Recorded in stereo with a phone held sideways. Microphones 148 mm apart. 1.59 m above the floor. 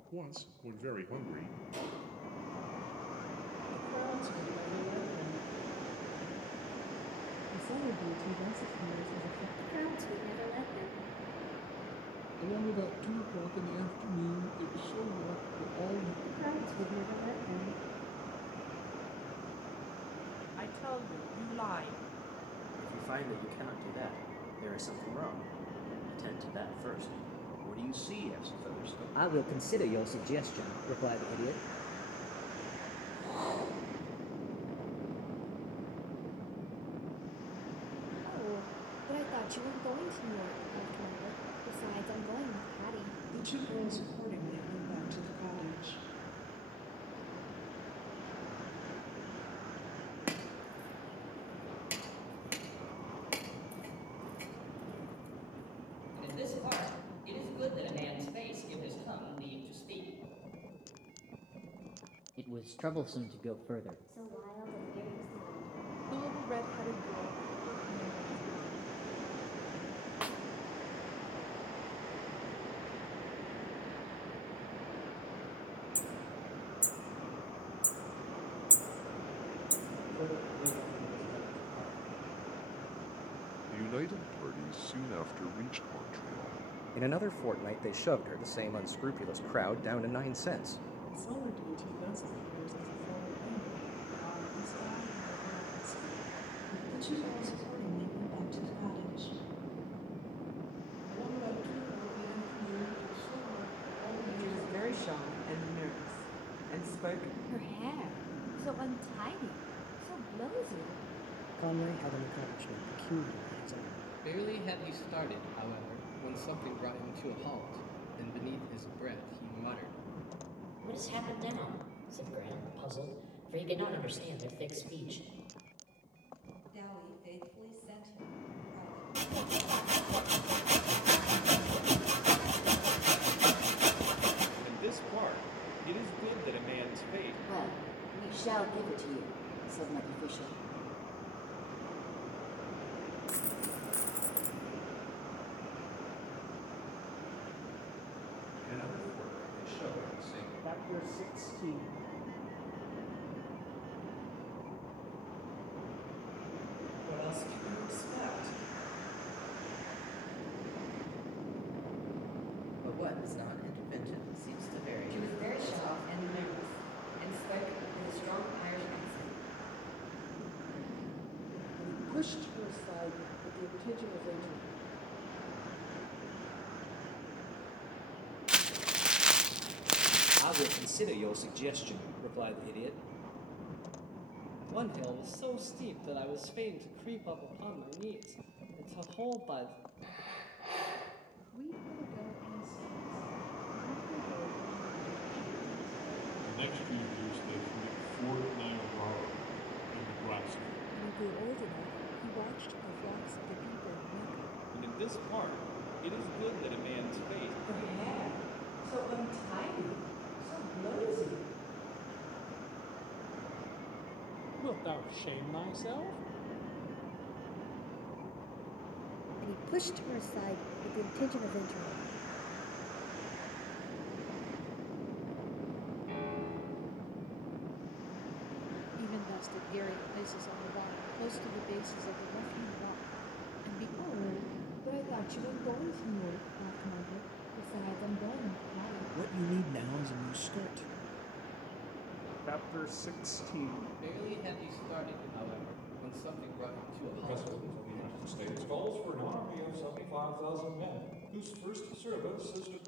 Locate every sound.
0.1 s a man speaking: 70° right (ahead or behind), 1.4 m
1.7 s a gunshot: 60° right (ahead or behind), 5.5 m
3.7 s a woman speaking: 55° right (ahead or behind), 7 m
7.5 s a woman speaking: 80° right, 1.1 m
9.6 s a woman speaking: 70° right (ahead or behind), 3.5 m
12.4 s a man speaking: 40° left (ahead or behind), 1.2 m
16.2 s a woman speaking: 85° right, 1.7 m
20.6 s a woman speaking: 15° left (ahead or behind), 1.8 m
22.8 s a man speaking: 20° right (ahead or behind), 2.5 m
27.6 s a man speaking: 10° right (ahead or behind), 2.5 m
29.1 s a man speaking: 75° left (ahead or behind), 0.6 m
33.1 s a whoosh: 10° right (ahead or behind), 9 m
38.2 s a woman speaking: 60° right (ahead or behind), 1.2 m
43.3 s a woman speaking: 65° right (ahead or behind), 4.5 m
50.3 s chopping: 15° right (ahead or behind), 2 m
56.1 s a man speaking: 80° right, 10 m
62.4 s a man speaking: 5° right (ahead or behind), 0.9 m
64.1 s a woman speaking: 5° left (ahead or behind), 3.5 m
66.1 s a woman speaking: 10° right (ahead or behind), 1.2 m
70.2 s a snare drum: 10° right (ahead or behind), 1.0 m
76.0 s hammering: 10° left (ahead or behind), 0.5 m
80.1 s a man speaking: 55° right (ahead or behind), 5 m
83.7 s a man speaking: 5° right (ahead or behind), 0.5 m
87.0 s a man speaking: 20° left (ahead or behind), 0.5 m
91.1 s a woman speaking: 35° left (ahead or behind), 4 m
96.9 s a woman speaking: 35° right (ahead or behind), 9.5 m
101.1 s a man speaking: 40° right (ahead or behind), 10 m
104.4 s a woman speaking: 15° right (ahead or behind), 2.5 m
107.5 s a woman speaking: 10° right (ahead or behind), 2 m
111.6 s a man speaking: 70° left (ahead or behind), 0.9 m
114.2 s a man speaking: 85° left, 1.8 m
120.8 s a man speaking: 50° right (ahead or behind), 6.5 m
126.7 s a woman speaking: 75° right (ahead or behind), 8 m
129.2 s sawing: 50° right (ahead or behind), 1.4 m
134.6 s a man speaking: 65° right (ahead or behind), 1.5 m
137.5 s a woman speaking: 20° left (ahead or behind), 4 m
143.3 s a dropped coin: 20° left (ahead or behind), 0.8 m
148.6 s a man speaking: centre (ahead or behind), 9.5 m
150.6 s a man speaking: 35° right (ahead or behind), 1.7 m
157.1 s a woman speaking: 60° right (ahead or behind), 7 m
162.8 s a man speaking: 75° right (ahead or behind), 4.5 m
165.1 s a woman speaking: 65° right (ahead or behind), 9.5 m
171.8 s a woman speaking: 30° right (ahead or behind), 4.5 m
178.5 s crumpling: 5° right (ahead or behind), 0.6 m
180.4 s a man speaking: 55° right (ahead or behind), 1.9 m
184.7 s a man speaking: 55° right (ahead or behind), 2 m
190.0 s breathing: 40° right (ahead or behind), 4 m
191.5 s a woman speaking: 5° right (ahead or behind), 2.5 m
196.4 s a man speaking: 45° left (ahead or behind), 3 m
200.9 s a woman speaking: 65° left (ahead or behind), 0.6 m
204.7 s a man speaking: 55° left (ahead or behind), 2.0 m
207.6 s a woman speaking: 10° right (ahead or behind), 7 m
214.6 s a man speaking: 30° left (ahead or behind), 1.2 m
219.4 s a woman speaking: 80° left, 0.7 m
226.1 s a piano: 70° right (ahead or behind), 9.5 m
229.0 s a woman speaking: 75° left (ahead or behind), 0.8 m
234.0 s a woman speaking: 65° left (ahead or behind), 1.5 m
239.2 s a man speaking: 60° right (ahead or behind), 0.8 m
242.5 s a man speaking: 20° left (ahead or behind), 1.6 m
244.0 s a man speaking: 70° right (ahead or behind), 3.5 m
247.1 s a man speaking: 65° right (ahead or behind), 9 m